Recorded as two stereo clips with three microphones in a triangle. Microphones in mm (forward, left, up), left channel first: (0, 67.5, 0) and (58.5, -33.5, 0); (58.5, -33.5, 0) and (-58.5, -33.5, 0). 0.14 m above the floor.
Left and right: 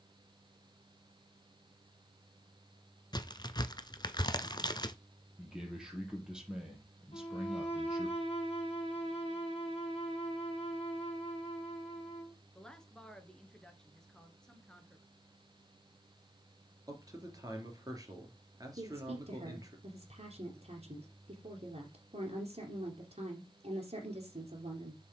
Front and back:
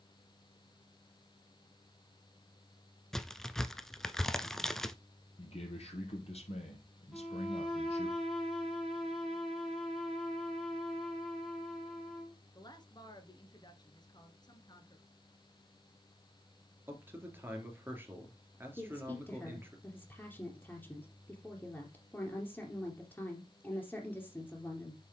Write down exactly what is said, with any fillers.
He gave a shriek of dismay and sprang up and jerked. The last bar of the introduction has caused some controversy. Up to the time of Herschel, astronomical interest with his passionate attachment before he left for an uncertain length of time in the certain distance of London.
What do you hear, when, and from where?
3.1 s a crack: 85° left, 0.8 m
5.4 s a man speaking: 25° left, 3.5 m
7.1 s a violin: 90° left, 1.9 m
12.6 s a woman speaking: 40° left, 2.0 m
16.9 s a man speaking: 110° right, 3 m
18.8 s a woman speaking: 75° right, 3 m